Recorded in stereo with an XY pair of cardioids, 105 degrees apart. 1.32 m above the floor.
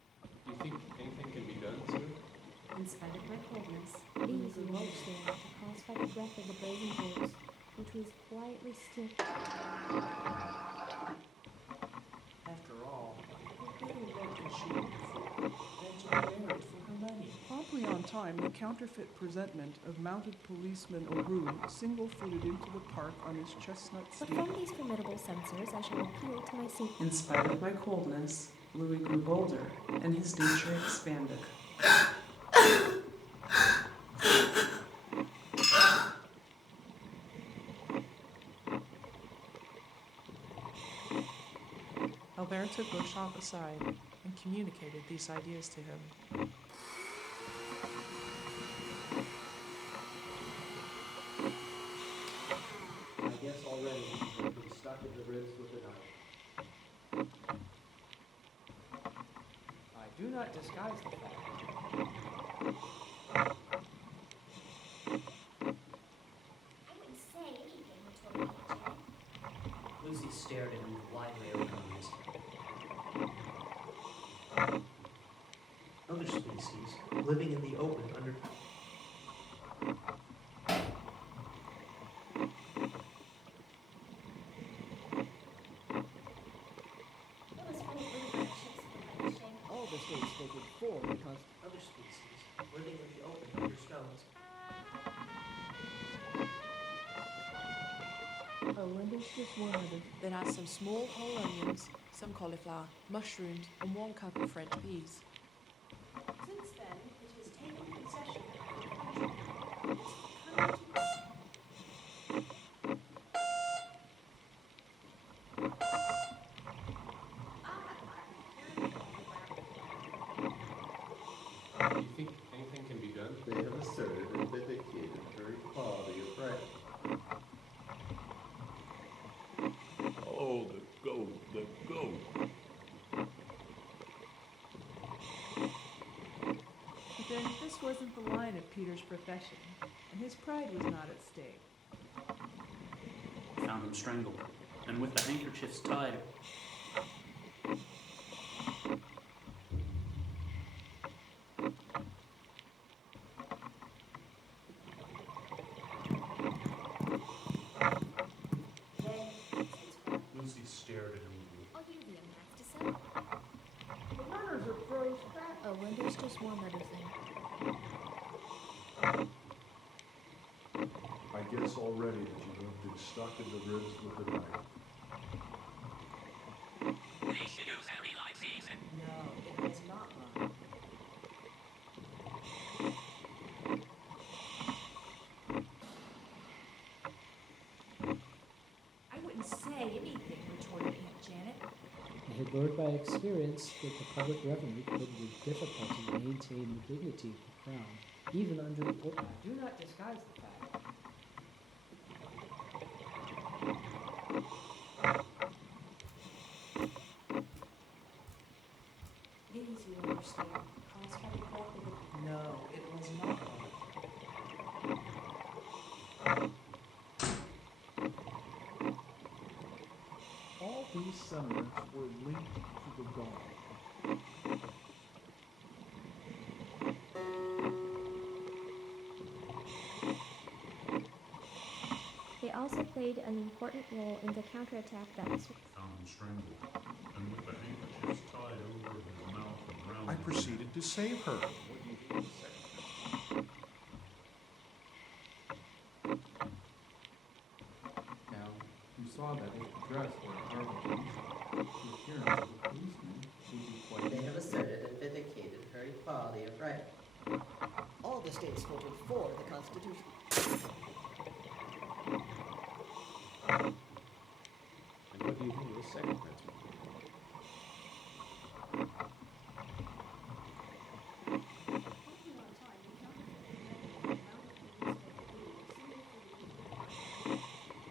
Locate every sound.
0.5 s a man speaking: 25° left, 2.5 m
2.8 s a woman speaking: 60° right, 1.8 m
4.2 s a woman speaking: 20° right, 0.6 m
9.2 s a sliding door: 10° right, 0.6 m
12.4 s a woman speaking: 35° right, 3 m
17.5 s a woman speaking: 30° right, 0.7 m
24.2 s a woman speaking: 15° left, 0.6 m
27.0 s a woman speaking: 15° right, 2.5 m
30.4 s crying: 45° left, 1.8 m
35.6 s dishes clattering: 40° left, 3.5 m
42.4 s a woman speaking: 15° right, 0.6 m
46.7 s a blender: 10° left, 3 m
53.2 s a man speaking: 20° left, 3.5 m
59.9 s a man speaking: 35° left, 1.5 m
66.9 s a woman speaking: 40° right, 3.5 m
70.0 s a man speaking: 50° left, 2.5 m
76.1 s a man speaking: 5° left, 4 m
78.4 s a splash: 15° right, 3.5 m
80.7 s hammering: 25° left, 3.5 m
87.6 s a woman speaking: 35° right, 3.5 m
89.7 s a man speaking: 15° right, 0.6 m
91.6 s a man speaking: 25° right, 4 m
94.3 s a trumpet: 10° left, 0.9 m
98.8 s a woman speaking: 65° right, 0.6 m
100.2 s a woman speaking: 25° left, 0.7 m
106.4 s a woman speaking: 15° right, 3 m
111.0 s a doorbell: 15° right, 1.0 m
117.6 s a woman speaking: 10° right, 4 m
122.0 s a man speaking: 30° right, 3 m
123.5 s a man speaking: 40° left, 2 m
130.2 s a man speaking: straight ahead, 1.1 m
137.2 s a woman speaking: 35° left, 0.7 m
143.6 s a man speaking: 20° right, 2 m
145.2 s frying: 40° right, 1.3 m
149.7 s a thud: 65° left, 2.5 m
156.1 s tapping: 10° left, 0.8 m
159.0 s a woman speaking: 35° right, 3.5 m
160.3 s a man speaking: 45° right, 3 m
161.7 s a woman speaking: 45° left, 1.2 m
164.2 s a woman speaking: 10° left, 1.7 m
165.6 s a woman speaking: 65° right, 0.7 m
171.3 s a man speaking: 50° left, 2 m
177.3 s whispering: 10° right, 0.8 m
178.9 s a woman speaking: 30° right, 2.5 m
185.8 s an explosion: 15° right, 3.5 m
189.1 s a woman speaking: 30° right, 2.5 m
192.3 s a man speaking: 10° right, 0.7 m
199.2 s a man speaking: 50° left, 1.3 m
206.0 s dripping: 25° right, 4.5 m
209.5 s a woman speaking: 35° left, 2 m
212.1 s a woman speaking: 30° left, 3 m
217.2 s a door slam: 65° left, 1.1 m
220.6 s a man speaking: 20° left, 1.0 m
227.2 s a guitar: 5° left, 4 m
232.4 s a woman speaking: 30° right, 0.5 m
235.6 s a man speaking: 30° left, 4.5 m
240.1 s a man speaking: 40° left, 1.2 m
241.6 s a man speaking: 10° right, 2 m
248.3 s a man speaking: 70° left, 1.7 m
254.1 s a man speaking: 15° right, 4 m
258.0 s a man speaking: 60° right, 1.2 m
260.3 s a gunshot: 40° right, 0.5 m
265.1 s a man speaking: 60° left, 0.6 m
272.1 s a woman speaking: 25° left, 2.5 m